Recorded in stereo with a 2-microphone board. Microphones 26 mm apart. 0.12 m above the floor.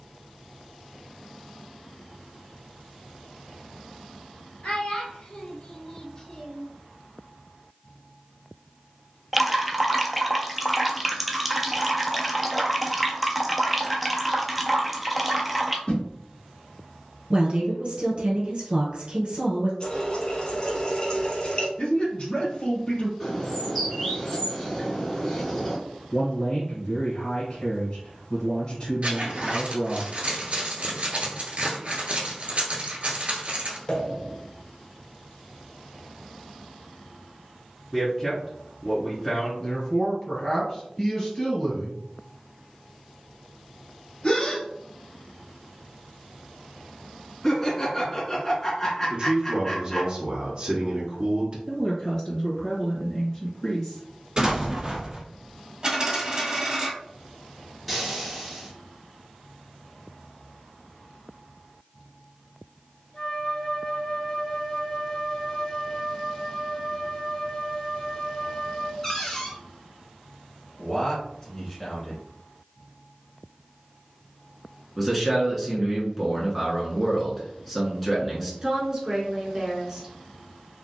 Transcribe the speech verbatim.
I actually need to. While David was still tending his flocks, King Saul was... Isn't it dreadful, Peter? One lank and very high carriage with longitudinal metallic rod. We have kept what we found. Therefore, perhaps he is still living. The tree frog was also out, sitting in a cool... Similar customs were prevalent in ancient Greece. What? He shouted. Was a shadow that seemed to be born of our own world. Some threatening... Dawn was gravely embarrassed.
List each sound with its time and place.
4.6 s a child speaking: 55° left (ahead or behind), 1.7 m; by 6.7 s 15° left (ahead or behind), 1.1 m
9.3 s dripping: centre (ahead or behind), 0.6 m
15.9 s a whoosh: 70° left (ahead or behind), 1.9 m
17.3 s a woman speaking: 45° right (ahead or behind), 1.6 m
19.8 s a running tap: 40° left (ahead or behind), 1.9 m
21.8 s a man speaking: 50° left (ahead or behind), 1.8 m
23.2 s a bird: 15° left (ahead or behind), 1.9 m
26.1 s a man speaking: 30° left (ahead or behind), 1.8 m
29.0 s a zipper: 55° right (ahead or behind), 1.1 m
33.9 s a pop: 40° left (ahead or behind), 1.3 m
37.9 s a man speaking: 20° left (ahead or behind), 1.2 m
39.6 s a man speaking: 25° left (ahead or behind), 1.6 m
44.2 s a gasp: 40° left (ahead or behind), 1.6 m
47.4 s laughter: 15° left (ahead or behind), 1.3 m
49.1 s a man speaking: 35° right (ahead or behind), 1.2 m
51.7 s a woman speaking: 25° left (ahead or behind), 1.7 m
54.4 s an explosion: 30° right (ahead or behind), 1.8 m
55.8 s a dropped coin: 30° right (ahead or behind), 1.6 m
57.9 s frying: centre (ahead or behind), 1.8 m
63.1 s a flute: 30° left (ahead or behind), 0.8 m
69.0 s a cupboard door: 25° left (ahead or behind), 1.8 m
70.8 s a man speaking: 15° left (ahead or behind), 1.3 m
75.0 s a man speaking: 5° left (ahead or behind), 1.4 m
78.6 s a woman speaking: 25° right (ahead or behind), 1.4 m